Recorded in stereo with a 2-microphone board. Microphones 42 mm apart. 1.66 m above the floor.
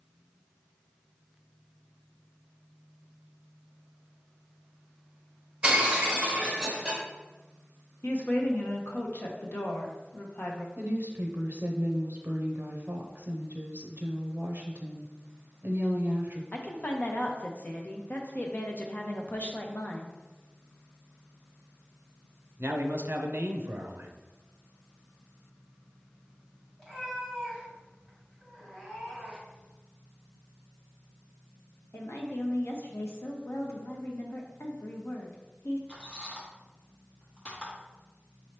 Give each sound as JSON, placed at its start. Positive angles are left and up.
{"t": 5.6, "sound": "breaking glass", "side_deg": -20, "distance_m": 1.0}
{"t": 8.0, "sound": "a woman speaking", "side_deg": 65, "distance_m": 0.8}
{"t": 10.8, "sound": "a woman speaking", "side_deg": -50, "distance_m": 0.6}
{"t": 16.5, "sound": "a woman speaking", "side_deg": 45, "distance_m": 0.7}
{"t": 22.6, "sound": "a man speaking", "side_deg": -60, "distance_m": 0.5}
{"t": 26.8, "sound": "a cat meowing", "side_deg": 20, "distance_m": 1.8}
{"t": 31.9, "sound": "a woman speaking", "side_deg": 80, "distance_m": 0.8}
{"t": 35.9, "sound": "a squeak", "side_deg": 25, "distance_m": 1.2}